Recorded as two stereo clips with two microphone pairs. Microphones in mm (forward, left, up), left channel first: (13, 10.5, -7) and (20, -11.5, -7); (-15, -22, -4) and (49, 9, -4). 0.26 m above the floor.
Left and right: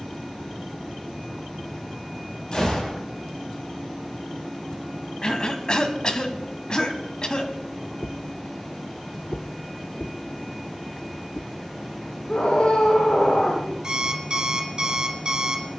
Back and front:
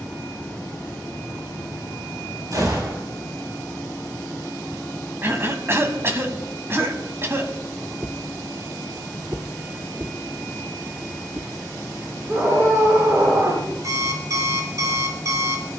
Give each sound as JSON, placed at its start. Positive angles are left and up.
{"t": 2.5, "sound": "a gunshot", "azimuth_deg": 60, "distance_m": 5.0}
{"t": 5.2, "sound": "a cough", "azimuth_deg": 70, "distance_m": 1.8}
{"t": 8.0, "sound": "a whoosh", "azimuth_deg": 95, "distance_m": 1.2}
{"t": 12.3, "sound": "a scream", "azimuth_deg": 75, "distance_m": 10.0}
{"t": 13.8, "sound": "an alarm clock", "azimuth_deg": -15, "distance_m": 2.0}